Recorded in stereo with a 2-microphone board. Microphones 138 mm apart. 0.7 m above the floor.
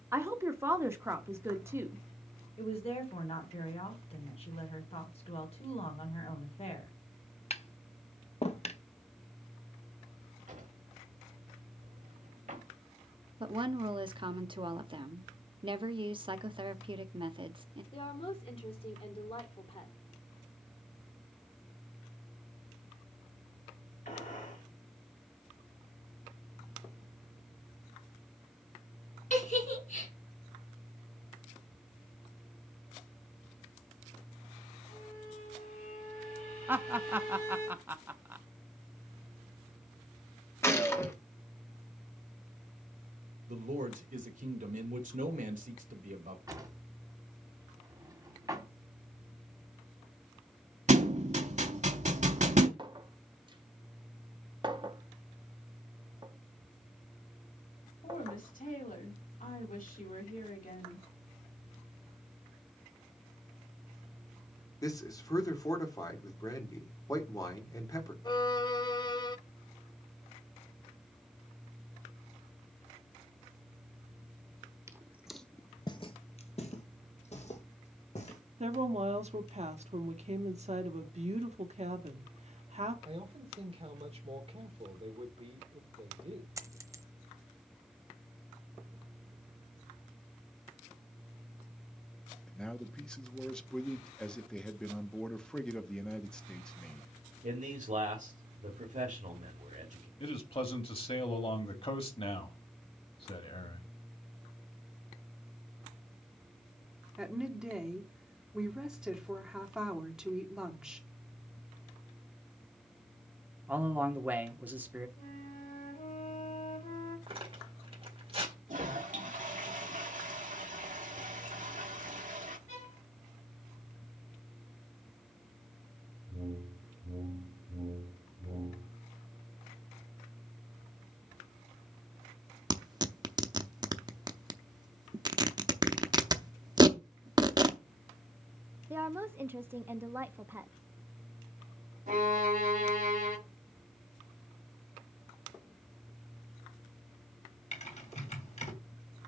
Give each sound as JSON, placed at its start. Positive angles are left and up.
{"t": 0.1, "sound": "a woman speaking", "side_deg": -15, "distance_m": 1.1}
{"t": 2.6, "sound": "a woman speaking", "side_deg": 50, "distance_m": 3.0}
{"t": 7.5, "sound": "tapping", "side_deg": 50, "distance_m": 0.8}
{"t": 10.5, "sound": "a drawer", "side_deg": -65, "distance_m": 1.6}
{"t": 13.4, "sound": "a woman speaking", "side_deg": -35, "distance_m": 0.9}
{"t": 17.9, "sound": "a woman speaking", "side_deg": 45, "distance_m": 2.5}
{"t": 24.1, "sound": "a gunshot", "side_deg": 70, "distance_m": 4.0}
{"t": 29.3, "sound": "a giggle", "side_deg": 65, "distance_m": 3.0}
{"t": 34.9, "sound": "a squeak", "side_deg": 80, "distance_m": 3.5}
{"t": 36.7, "sound": "laughter", "side_deg": -15, "distance_m": 0.9}
{"t": 40.6, "sound": "a gunshot", "side_deg": 20, "distance_m": 1.6}
{"t": 43.5, "sound": "a man speaking", "side_deg": -70, "distance_m": 2.5}
{"t": 46.5, "sound": "a drawer", "side_deg": -25, "distance_m": 1.9}
{"t": 50.9, "sound": "a thud", "side_deg": -60, "distance_m": 1.0}
{"t": 52.8, "sound": "a clink", "side_deg": -35, "distance_m": 0.8}
{"t": 58.0, "sound": "a woman speaking", "side_deg": 75, "distance_m": 4.5}
{"t": 64.8, "sound": "a man speaking", "side_deg": 25, "distance_m": 1.8}
{"t": 68.2, "sound": "a violin", "side_deg": 30, "distance_m": 0.6}
{"t": 74.9, "sound": "footsteps", "side_deg": -20, "distance_m": 0.9}
{"t": 78.6, "sound": "a woman speaking", "side_deg": -50, "distance_m": 1.0}
{"t": 83.0, "sound": "a man speaking", "side_deg": -45, "distance_m": 2.0}
{"t": 86.6, "sound": "a dropped coin", "side_deg": -25, "distance_m": 0.9}
{"t": 92.5, "sound": "a man speaking", "side_deg": 5, "distance_m": 0.9}
{"t": 97.4, "sound": "a man speaking", "side_deg": -60, "distance_m": 1.8}
{"t": 100.2, "sound": "a man speaking", "side_deg": 45, "distance_m": 1.8}
{"t": 107.2, "sound": "a woman speaking", "side_deg": -5, "distance_m": 1.9}
{"t": 113.7, "sound": "a man speaking", "side_deg": -10, "distance_m": 1.3}
{"t": 115.2, "sound": "a flute", "side_deg": 80, "distance_m": 2.5}
{"t": 117.3, "sound": "tearing paper", "side_deg": -40, "distance_m": 2.0}
{"t": 118.7, "sound": "a toilet flushing", "side_deg": -65, "distance_m": 1.4}
{"t": 122.7, "sound": "a violin", "side_deg": 60, "distance_m": 2.5}
{"t": 126.3, "sound": "a whoosh", "side_deg": -40, "distance_m": 1.3}
{"t": 132.7, "sound": "tearing paper", "side_deg": -30, "distance_m": 0.6}
{"t": 138.9, "sound": "a woman speaking", "side_deg": -15, "distance_m": 0.6}
{"t": 142.1, "sound": "a violin", "side_deg": -75, "distance_m": 1.8}
{"t": 147.7, "sound": "typing on a keyboard", "side_deg": 60, "distance_m": 2.5}